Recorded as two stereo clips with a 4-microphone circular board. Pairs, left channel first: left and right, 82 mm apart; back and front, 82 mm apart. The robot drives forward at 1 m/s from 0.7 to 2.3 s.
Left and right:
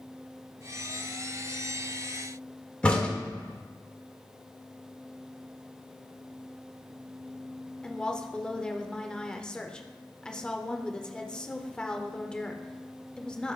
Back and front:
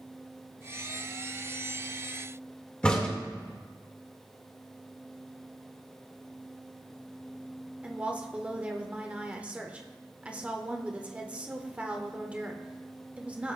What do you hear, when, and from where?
2.8 s a crack: 135° left, 1.5 m
7.8 s a woman speaking: 35° left, 0.7 m